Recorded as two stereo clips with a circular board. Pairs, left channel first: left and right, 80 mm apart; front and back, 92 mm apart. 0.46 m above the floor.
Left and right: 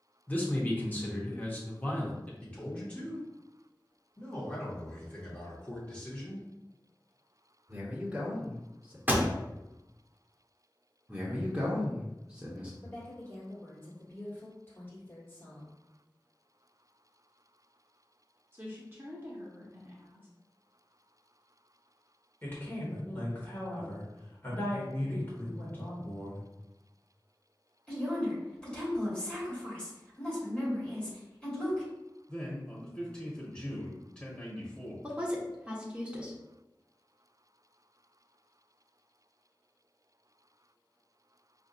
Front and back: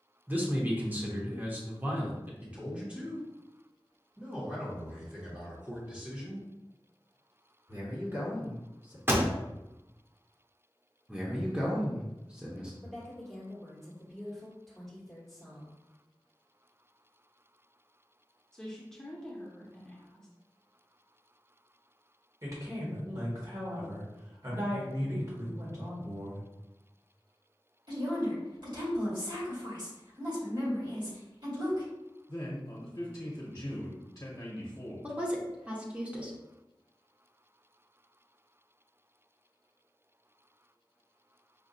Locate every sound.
0.3 s a man speaking: 130° left, 0.8 m
2.4 s a man speaking: 130° left, 0.9 m
7.7 s a man speaking: 145° right, 1.5 m
9.1 s a pop: 135° right, 0.6 m
11.1 s a man speaking: 125° right, 0.7 m
12.8 s a woman speaking: 85° left, 1.4 m
18.5 s a woman speaking: 75° right, 0.7 m
22.4 s a woman speaking: 145° left, 1.1 m
27.9 s a woman speaking: 165° left, 1.7 m
32.3 s a man speaking: 25° left, 0.9 m
35.0 s a woman speaking: 135° right, 0.8 m